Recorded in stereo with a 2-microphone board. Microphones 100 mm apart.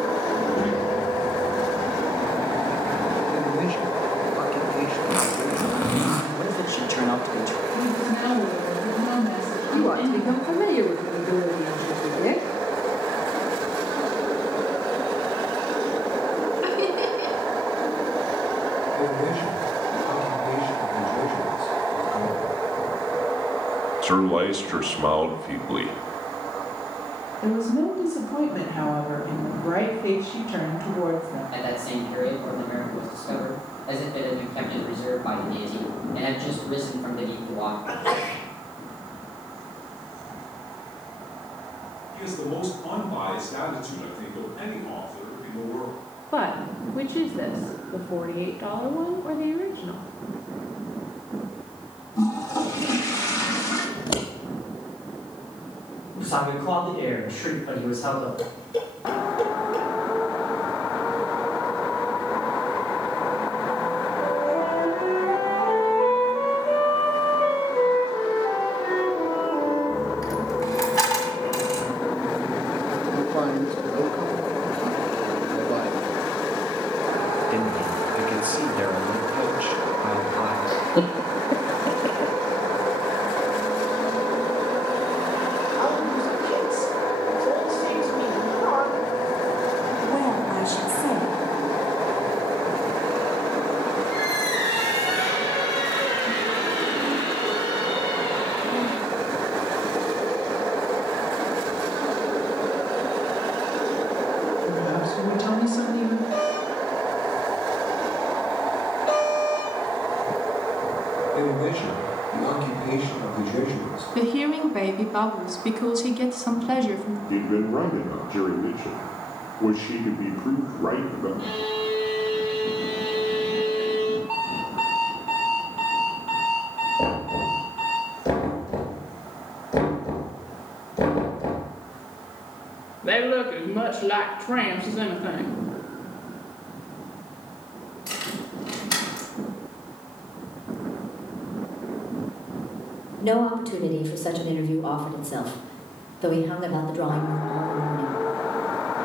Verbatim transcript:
What if it should turn out to be true? You ought to become familiar with the ability of the predict. Sir Leicester smiled feebly. There was no disappointment, however, in the bright face she turned towards them. At that same period where the miracle was discovered, as if it had been kept in reserve by the deity, and had just risen from beneath the water. He has the most unbiased attitude, I think, of any author in the world. But, which is this? The forty-eight dollar one or the original? Saga clawed the air and shrieked, but he was held up. The hearing baby bubbles because he gets some pleasure from... He'd been right about Jerry Mitchell. Was she to be proved right about... They look as much like tramps as anything. No opportunity for such an interview offered itself, though he hung about the drawing room all morning.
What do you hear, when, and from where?
0.3 s a child speaking: 70° left (ahead or behind), 1.4 m; by 3.2 s 55° left (ahead or behind), 4.5 m
3.3 s a man speaking: 10° left (ahead or behind), 1.3 m
5.0 s a zipper: 15° left (ahead or behind), 1.4 m
6.3 s a man speaking: 30° left (ahead or behind), 1.1 m
7.7 s a woman speaking: 35° left (ahead or behind), 1.4 m
9.7 s a woman speaking: 30° left (ahead or behind), 0.8 m
16.6 s laughter: 25° right (ahead or behind), 1.1 m
18.9 s a man speaking: 55° left (ahead or behind), 3.5 m
24.0 s a man speaking: 5° right (ahead or behind), 0.8 m
27.4 s a woman speaking: 30° left (ahead or behind), 1.3 m
31.5 s a man speaking: 75° left (ahead or behind), 3 m
37.9 s a sneeze: 25° left (ahead or behind), 1.9 m
42.1 s a man speaking: 75° left (ahead or behind), 3.5 m
46.3 s a woman speaking: 25° left (ahead or behind), 0.8 m
52.2 s a toilet flushing: 35° left (ahead or behind), 1.3 m
54.0 s scissors: 50° left (ahead or behind), 0.9 m
56.1 s a man speaking: 65° left (ahead or behind), 4 m
58.4 s dishes clattering: 50° left (ahead or behind), 4.5 m
64.2 s a flute: 80° left, 4.5 m
69.9 s a dropped coin: 35° left (ahead or behind), 1.8 m
73.1 s a man speaking: 10° left (ahead or behind), 0.8 m
77.5 s a man speaking: 15° right (ahead or behind), 0.7 m
80.7 s laughter: 40° left (ahead or behind), 0.6 m
85.8 s a woman speaking: 50° left (ahead or behind), 2.5 m
90.0 s a woman speaking: 25° left (ahead or behind), 1.4 m
94.1 s a squeak: 35° left (ahead or behind), 3.5 m
104.7 s a woman speaking: 45° left (ahead or behind), 2.5 m
106.3 s a doorbell: 65° left (ahead or behind), 3.5 m
111.3 s a man speaking: 65° left (ahead or behind), 2.5 m
114.2 s a woman speaking: 5° right (ahead or behind), 1.1 m
117.3 s a man speaking: 45° left (ahead or behind), 1.0 m
121.4 s a violin: 65° left (ahead or behind), 2 m
124.3 s an alarm clock: 85° left, 3 m
127.0 s knocking: 40° left (ahead or behind), 2.5 m
133.0 s a woman speaking: 20° left (ahead or behind), 2.0 m
138.1 s keys jangling: 45° left (ahead or behind), 3 m
143.2 s a woman speaking: 65° left (ahead or behind), 1.8 m